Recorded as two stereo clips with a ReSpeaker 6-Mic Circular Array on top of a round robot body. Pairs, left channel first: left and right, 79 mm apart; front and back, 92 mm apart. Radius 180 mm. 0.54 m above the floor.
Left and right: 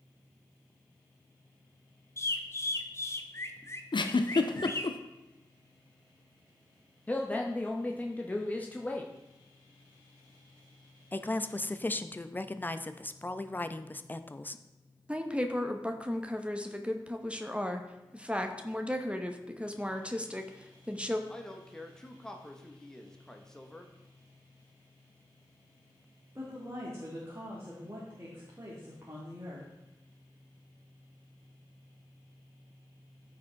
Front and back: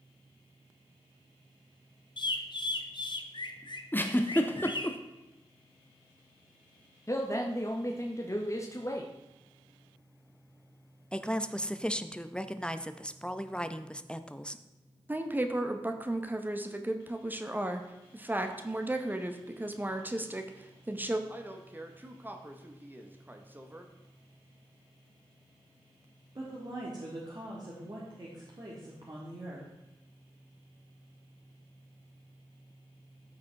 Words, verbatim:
Till then, the only thing to do is to wait. A glance was sufficient to recognize that the sprawly writing was Ethel's. Plain paper or buckram covers of a good publisher are, in fact, more decorative because more artistic than show. I don't care two coppers who he is, cried Silver. But the lines are the cause of what takes place upon the earth.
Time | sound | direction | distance
2.2 | a bird | 35° left | 0.8 m
3.9 | a giggle | 70° left | 0.7 m
7.1 | a man speaking | 30° left | 1.1 m
11.1 | a woman speaking | 65° left | 0.7 m
15.1 | a woman speaking | 145° right | 1.1 m
21.3 | a man speaking | 160° left | 1.3 m
26.4 | a woman speaking | 145° right | 1.8 m